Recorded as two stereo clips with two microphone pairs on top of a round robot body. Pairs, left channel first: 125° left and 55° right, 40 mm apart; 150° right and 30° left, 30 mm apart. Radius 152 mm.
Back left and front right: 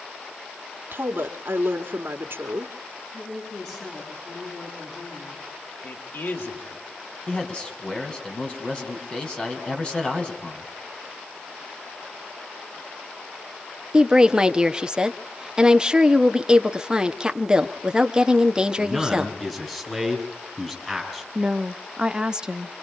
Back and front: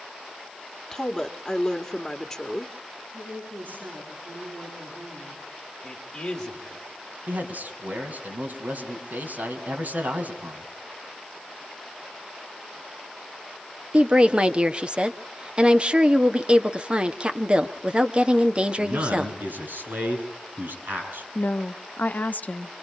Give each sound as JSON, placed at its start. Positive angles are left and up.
{"t": 0.9, "sound": "a woman speaking", "azimuth_deg": -65, "distance_m": 1.8}
{"t": 3.1, "sound": "a woman speaking", "azimuth_deg": 55, "distance_m": 9.5}
{"t": 5.8, "sound": "a man speaking", "azimuth_deg": 135, "distance_m": 3.0}
{"t": 7.3, "sound": "a man speaking", "azimuth_deg": 60, "distance_m": 5.0}
{"t": 13.9, "sound": "a woman speaking", "azimuth_deg": 20, "distance_m": 1.4}
{"t": 18.8, "sound": "a man speaking", "azimuth_deg": 40, "distance_m": 7.5}
{"t": 21.4, "sound": "a woman speaking", "azimuth_deg": -130, "distance_m": 1.0}